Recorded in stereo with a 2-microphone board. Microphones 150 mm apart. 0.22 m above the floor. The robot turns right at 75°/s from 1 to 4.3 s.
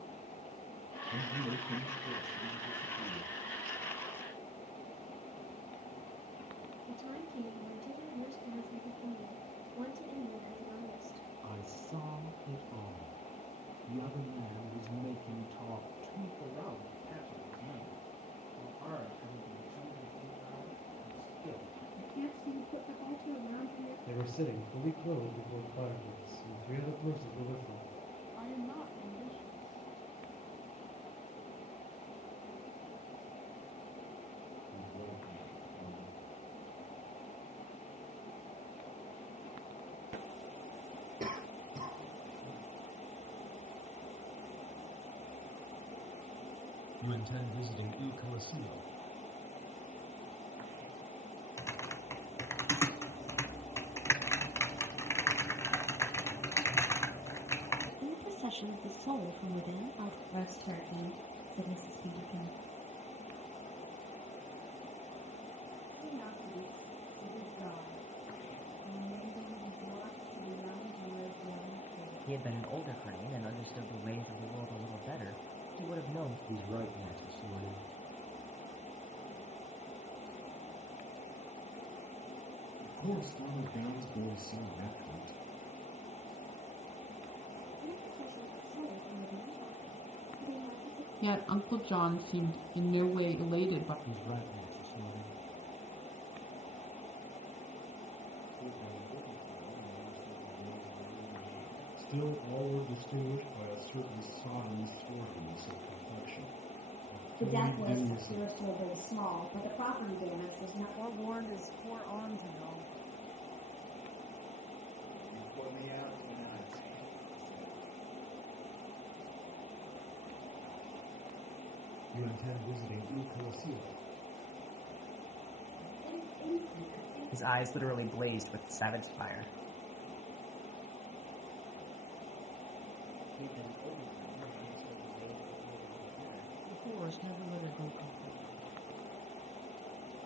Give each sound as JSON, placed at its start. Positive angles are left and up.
{"t": 1.1, "sound": "a man speaking", "azimuth_deg": -70, "distance_m": 7.0}
{"t": 6.9, "sound": "a woman speaking", "side_deg": -40, "distance_m": 4.0}
{"t": 11.4, "sound": "a man speaking", "side_deg": -40, "distance_m": 1.9}
{"t": 16.4, "sound": "a man speaking", "side_deg": -15, "distance_m": 4.0}
{"t": 22.0, "sound": "a woman speaking", "side_deg": 55, "distance_m": 1.7}
{"t": 24.1, "sound": "a man speaking", "side_deg": 70, "distance_m": 4.5}
{"t": 28.4, "sound": "a woman speaking", "side_deg": -5, "distance_m": 1.6}
{"t": 34.7, "sound": "a man speaking", "side_deg": 60, "distance_m": 9.0}
{"t": 41.2, "sound": "a cough", "side_deg": -65, "distance_m": 5.0}
{"t": 47.0, "sound": "a man speaking", "side_deg": 30, "distance_m": 2.5}
{"t": 51.6, "sound": "typing on a keyboard", "side_deg": 20, "distance_m": 1.3}
{"t": 58.0, "sound": "a woman speaking", "side_deg": -40, "distance_m": 1.7}
{"t": 60.3, "sound": "a woman speaking", "side_deg": 40, "distance_m": 3.0}
{"t": 65.9, "sound": "a woman speaking", "side_deg": 35, "distance_m": 5.0}
{"t": 72.3, "sound": "a man speaking", "side_deg": 10, "distance_m": 1.1}
{"t": 76.5, "sound": "a man speaking", "side_deg": -35, "distance_m": 4.5}
{"t": 82.8, "sound": "a man speaking", "side_deg": 65, "distance_m": 3.5}
{"t": 87.8, "sound": "a woman speaking", "side_deg": -55, "distance_m": 6.0}
{"t": 91.2, "sound": "a woman speaking", "side_deg": 35, "distance_m": 1.7}
{"t": 94.0, "sound": "a man speaking", "side_deg": 40, "distance_m": 1.5}
{"t": 98.6, "sound": "a man speaking", "side_deg": 65, "distance_m": 3.5}
{"t": 102.0, "sound": "a man speaking", "side_deg": 60, "distance_m": 4.5}
{"t": 107.4, "sound": "a woman speaking", "side_deg": 55, "distance_m": 5.0}
{"t": 111.0, "sound": "a woman speaking", "side_deg": 15, "distance_m": 1.0}
{"t": 115.3, "sound": "a man speaking", "side_deg": 75, "distance_m": 6.5}
{"t": 122.1, "sound": "a man speaking", "side_deg": -60, "distance_m": 3.5}
{"t": 125.8, "sound": "a woman speaking", "side_deg": 80, "distance_m": 7.0}
{"t": 127.3, "sound": "a man speaking", "side_deg": 20, "distance_m": 1.1}
{"t": 133.4, "sound": "a man speaking", "side_deg": -50, "distance_m": 5.0}
{"t": 136.7, "sound": "a woman speaking", "side_deg": -45, "distance_m": 2.5}